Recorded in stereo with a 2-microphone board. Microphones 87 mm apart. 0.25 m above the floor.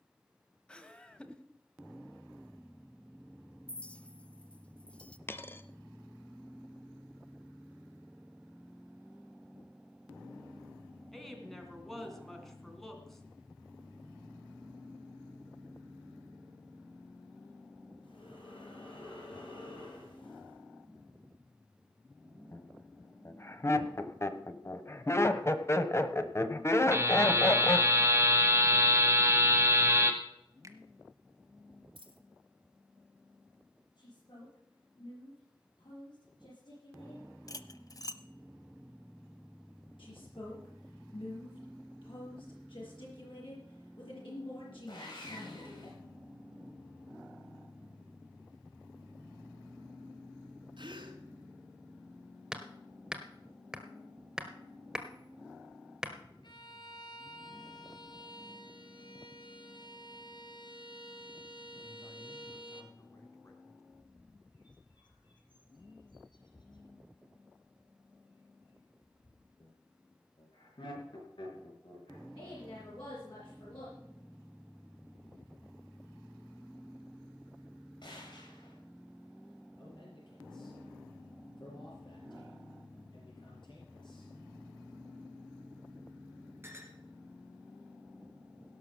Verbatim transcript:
Abe never was much for looks. She spoke, moved, posed, gesticulated. She spoke, moved, posed, gesticulated with an inborn genius. Abe never was much for look. Bone indicates throw off that tape and become taintless.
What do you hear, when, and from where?
0.7 s laughter: 10° left (ahead or behind), 1.3 m
3.7 s a clink: 15° left (ahead or behind), 0.5 m
5.3 s a dropped coin: 30° left (ahead or behind), 0.7 m
11.1 s a woman speaking: 5° left (ahead or behind), 3 m
18.0 s breathing: 75° left (ahead or behind), 7.5 m
22.5 s laughter: 30° left (ahead or behind), 1.1 m
26.9 s a buzzer: 30° right (ahead or behind), 1.7 m
30.6 s a finger snap: 40° right (ahead or behind), 1.1 m
31.9 s a dropped coin: 75° right (ahead or behind), 1.4 m
34.0 s a woman speaking: 65° left (ahead or behind), 10 m
37.5 s cutlery clinking: 45° left (ahead or behind), 0.7 m
40.0 s a woman speaking: 75° left (ahead or behind), 6 m
44.9 s sawing: 65° left (ahead or behind), 7 m
50.8 s a gasp: 70° right (ahead or behind), 1.7 m
52.5 s hammering: 10° right (ahead or behind), 1.3 m
56.4 s a violin: 60° left (ahead or behind), 1.5 m
61.8 s a man speaking: 35° left (ahead or behind), 2.5 m
63.9 s a bird: 60° left (ahead or behind), 10 m
69.6 s laughter: 70° left (ahead or behind), 4.5 m
72.3 s a woman speaking: 75° left (ahead or behind), 5.5 m
78.0 s a gunshot: 65° left (ahead or behind), 9 m
79.8 s a man speaking: 65° left (ahead or behind), 5 m
86.6 s a clink: 25° right (ahead or behind), 2.5 m